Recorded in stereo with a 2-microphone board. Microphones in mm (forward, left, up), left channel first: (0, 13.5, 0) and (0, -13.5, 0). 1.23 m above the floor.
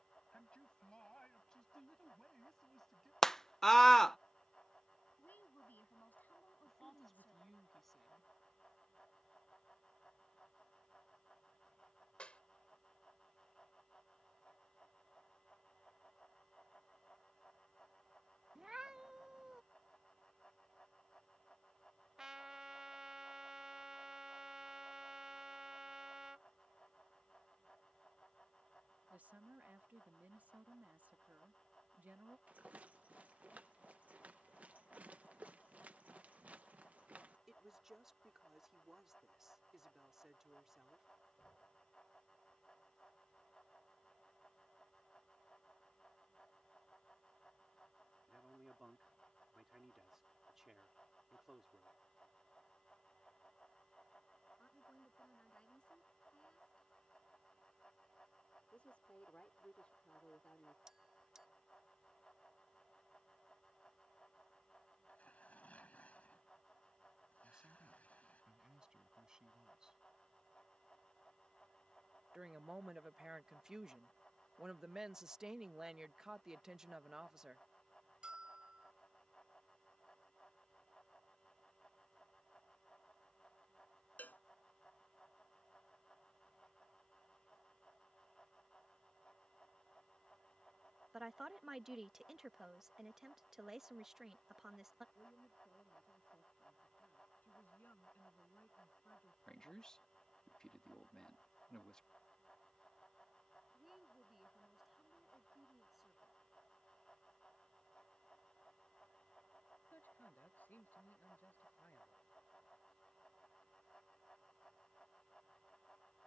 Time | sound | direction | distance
0.3 | a man speaking | 40° left (ahead or behind) | ?
3.2 | a scream | 15° left (ahead or behind) | ?
5.2 | a woman speaking | 85° left | ?
6.7 | a woman speaking | 10° left (ahead or behind) | ?
12.2 | a clap | 40° left (ahead or behind) | ?
18.6 | a cat meowing | 25° right (ahead or behind) | ?
22.2 | a trumpet | 20° right (ahead or behind) | ?
29.1 | a woman speaking | 70° right (ahead or behind) | ?
32.5 | a rattle | 60° right (ahead or behind) | ?
37.5 | a woman speaking | 15° right (ahead or behind) | ?
41.4 | knocking | 65° left (ahead or behind) | ?
48.3 | a man speaking | 15° right (ahead or behind) | ?
54.6 | a woman speaking | 35° left (ahead or behind) | ?
58.7 | a woman speaking | 50° left (ahead or behind) | ?
60.9 | a bell | 25° right (ahead or behind) | ?
65.1 | tearing paper | 55° left (ahead or behind) | ?
67.4 | a man speaking | 25° right (ahead or behind) | ?
72.3 | a woman speaking | 20° right (ahead or behind) | ?
78.2 | a bell | 35° right (ahead or behind) | ?
84.2 | a cowbell | 80° left | ?
91.1 | a woman speaking | 15° right (ahead or behind) | ?
95.2 | a woman speaking | 80° left | ?
97.4 | a woman speaking | 75° left (ahead or behind) | ?
99.5 | a man speaking | 25° left (ahead or behind) | ?
103.7 | a woman speaking | 5° right (ahead or behind) | ?
109.9 | a man speaking | 80° left | ?